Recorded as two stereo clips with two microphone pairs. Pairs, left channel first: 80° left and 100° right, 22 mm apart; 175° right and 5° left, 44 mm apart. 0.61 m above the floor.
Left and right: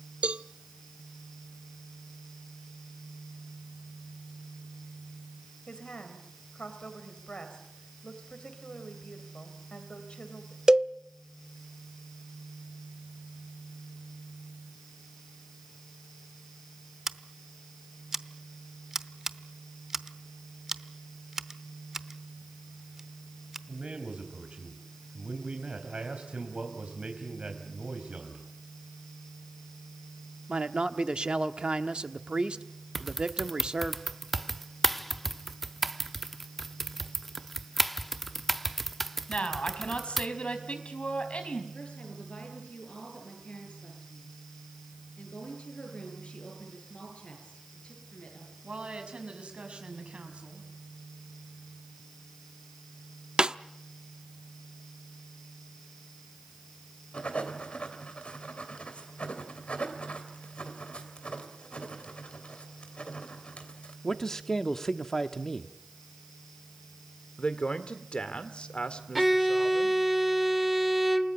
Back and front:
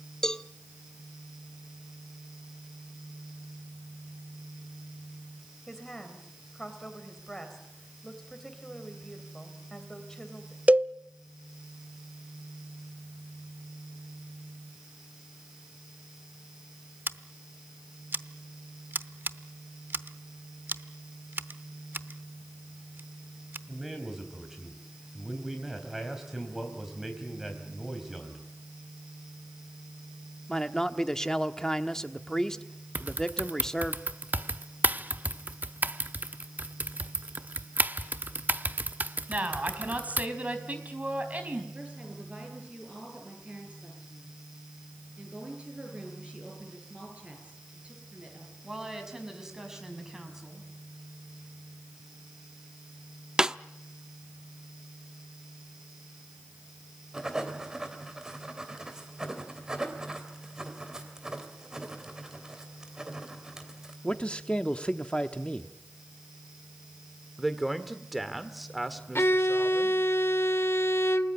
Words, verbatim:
His hands, crossed over his breast, looked particularly beautiful, as though chiseled. A man was approaching, and when we met, I asked him what was making that noise yonder. Might it not be the shallow kindness of the priest to the victim reserved? Now, I cannot say that I think you are any... First, I will divide with you all that my parents left me. And going to her room, she opened a small chest and took from it a... While I attend the discussion in the council. What does scandal signify to me? Are they going to dance? Asked Mister Sovereign.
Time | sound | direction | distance
0.2 | a cowbell | 95° right | 0.6 m
5.7 | a woman speaking | 110° left | 3.5 m
10.7 | a cowbell | 45° right | 0.6 m
17.1 | scissors | 30° right | 0.8 m
23.7 | a man speaking | 80° right | 3.5 m
30.5 | a man speaking | 100° right | 1.1 m
33.0 | typing on a keyboard | straight ahead | 0.9 m
39.3 | a woman speaking | 60° left | 4 m
41.7 | a woman speaking | 65° left | 9.5 m
48.6 | a woman speaking | 75° right | 6 m
53.4 | a snare drum | 60° right | 0.5 m
57.1 | writing | 80° left | 3 m
64.0 | a man speaking | 130° left | 1.2 m
67.4 | a woman speaking | 95° left | 2 m
69.2 | a violin | 175° left | 1.1 m